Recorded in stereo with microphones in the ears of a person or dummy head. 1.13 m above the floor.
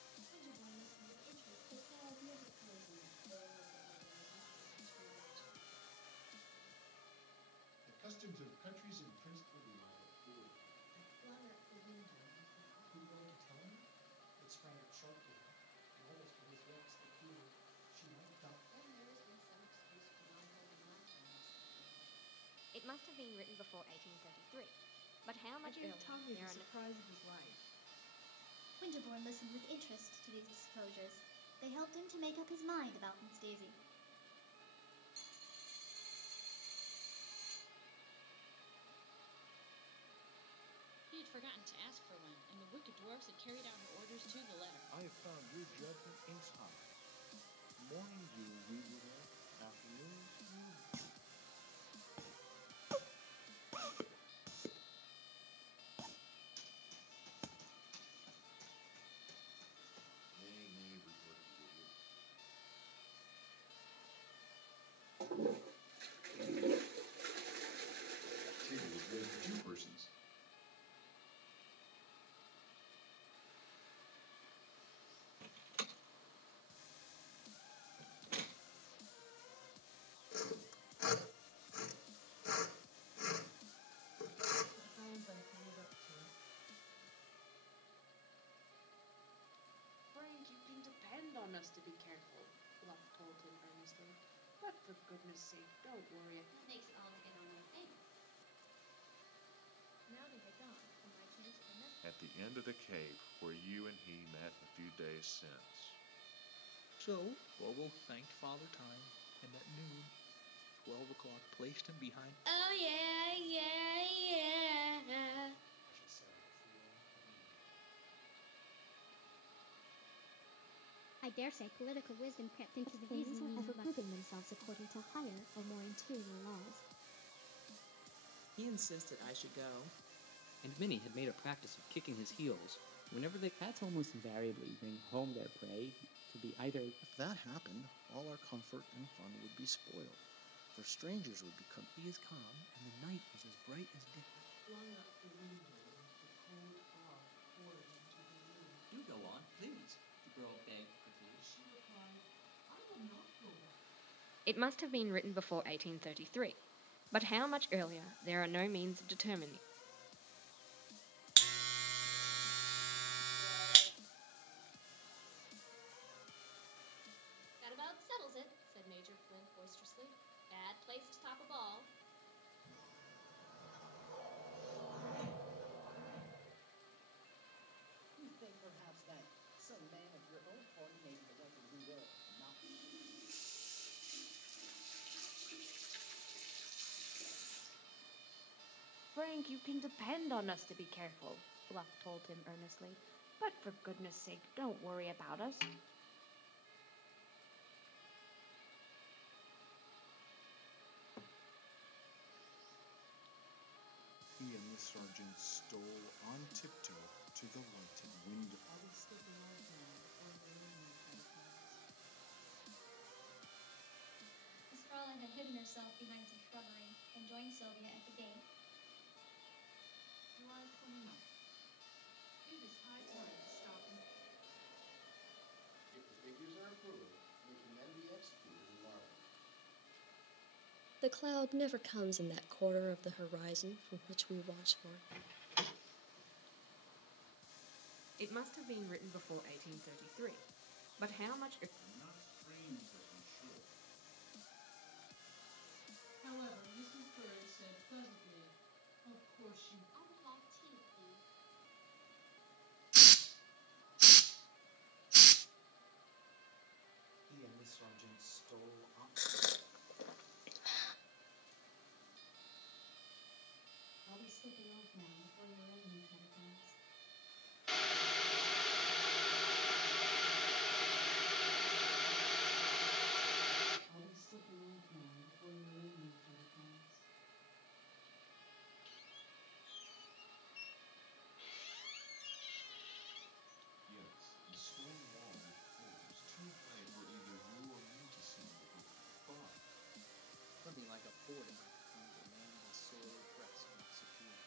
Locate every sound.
0.3 s a woman speaking: 65° right (ahead or behind), 7 m; by 1.6 s 75° right (ahead or behind), 8 m
1.7 s a woman speaking: 30° right (ahead or behind), 10 m
7.9 s a man speaking: 45° right (ahead or behind), 6 m
9.5 s a man speaking: 85° right, 8.5 m
10.9 s a woman speaking: 45° right (ahead or behind), 6 m
12.9 s a man speaking: 45° right (ahead or behind), 7.5 m
18.7 s a woman speaking: 45° right (ahead or behind), 5.5 m
22.7 s a woman speaking: centre (ahead or behind), 1.1 m
25.6 s a woman speaking: 60° left (ahead or behind), 2 m
28.8 s a woman speaking: 55° right (ahead or behind), 2.5 m
35.2 s a dropped coin: 50° right (ahead or behind), 5.5 m
41.1 s a woman speaking: 30° right (ahead or behind), 1.5 m
44.9 s a man speaking: 45° right (ahead or behind), 1.7 m
50.9 s a pop: 15° right (ahead or behind), 0.9 m
56.6 s running footsteps: 60° right (ahead or behind), 3.5 m
60.3 s a man speaking: centre (ahead or behind), 3 m
65.2 s a toilet flushing: 45° right (ahead or behind), 0.6 m
68.6 s a man speaking: 60° right (ahead or behind), 8.5 m
75.4 s a door slam: 45° right (ahead or behind), 1.3 m
80.3 s sawing: 65° left (ahead or behind), 3.5 m
84.8 s a woman speaking: 15° right (ahead or behind), 5 m
90.1 s a woman speaking: 20° right (ahead or behind), 2.5 m
96.5 s a woman speaking: 60° right (ahead or behind), 9.5 m
100.1 s a woman speaking: 15° right (ahead or behind), 4.5 m
102.0 s a man speaking: 75° right (ahead or behind), 0.9 m
107.0 s a man speaking: 55° left (ahead or behind), 1.0 m
112.5 s singing: 35° right (ahead or behind), 1.5 m
115.9 s a man speaking: 50° right (ahead or behind), 4 m
121.2 s a woman speaking: 45° left (ahead or behind), 0.5 m
122.9 s a woman speaking: 15° left (ahead or behind), 0.6 m
128.6 s a woman speaking: 65° right (ahead or behind), 1.3 m
130.6 s a man speaking: 50° left (ahead or behind), 0.6 m
133.6 s a man speaking: 30° right (ahead or behind), 0.6 m
137.0 s a man speaking: 15° right (ahead or behind), 0.5 m
142.0 s a man speaking: 50° right (ahead or behind), 0.6 m
144.3 s a woman speaking: 35° right (ahead or behind), 5 m
148.9 s a man speaking: 80° right, 3 m
151.3 s a woman speaking: 60° right (ahead or behind), 10 m
154.5 s a woman speaking: 10° right (ahead or behind), 0.6 m
161.4 s a buzzer: 60° right (ahead or behind), 0.8 m
167.6 s a woman speaking: 30° right (ahead or behind), 3.5 m
172.6 s a whoosh: 80° right, 6 m
178.2 s a man speaking: 35° right (ahead or behind), 4.5 m
182.6 s a running tap: 45° right (ahead or behind), 8 m
189.2 s a woman speaking: 5° right (ahead or behind), 1.1 m
195.6 s a snare drum: 45° left (ahead or behind), 1.1 m
201.2 s a cupboard door: 25° left (ahead or behind), 0.6 m
204.4 s a man speaking: 65° left (ahead or behind), 1.2 m
208.7 s a woman speaking: 85° right, 3 m
214.7 s a woman speaking: 45° right (ahead or behind), 6.5 m
220.4 s a woman speaking: 80° right, 5 m
223.0 s an explosion: 75° right (ahead or behind), 7 m
225.9 s a man speaking: 40° right (ahead or behind), 8 m
231.0 s a woman speaking: 35° right (ahead or behind), 0.8 m
235.1 s a door slam: 10° right (ahead or behind), 5.5 m
238.2 s a woman speaking: 55° right (ahead or behind), 1.5 m
241.8 s a man speaking: 65° right (ahead or behind), 8.5 m
246.2 s a woman speaking: 65° right (ahead or behind), 8.5 m
249.9 s a woman speaking: 25° right (ahead or behind), 5 m
252.9 s a hiss: 50° right (ahead or behind), 0.7 m
257.3 s a man speaking: 85° right, 6 m
259.2 s a gasp: 70° left (ahead or behind), 1.5 m
264.1 s a woman speaking: 50° right (ahead or behind), 7 m
267.7 s boiling: 5° left (ahead or behind), 3 m
273.9 s a woman speaking: 35° right (ahead or behind), 6.5 m
278.9 s a squeak: 35° left (ahead or behind), 2.5 m
283.9 s a man speaking: 30° right (ahead or behind), 9 m
290.6 s a man speaking: 15° right (ahead or behind), 1.8 m